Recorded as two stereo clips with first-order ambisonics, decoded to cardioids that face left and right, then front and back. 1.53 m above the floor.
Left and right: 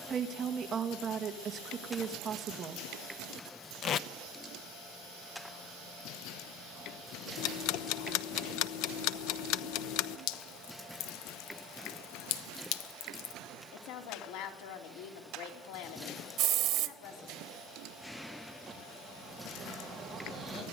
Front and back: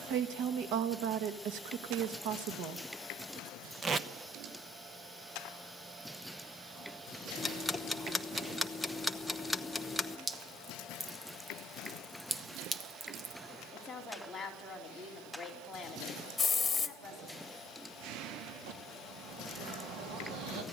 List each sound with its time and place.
0.1 s a woman speaking: 155° right, 2 m
3.8 s tape being pulled: 120° left, 0.8 m
7.4 s ticking: 90° left, 0.9 m
10.3 s dripping: 105° left, 0.9 m
13.7 s a woman speaking: 80° left, 3.5 m
16.4 s a hiss: 75° right, 1.3 m
18.7 s a bird: 170° right, 3.5 m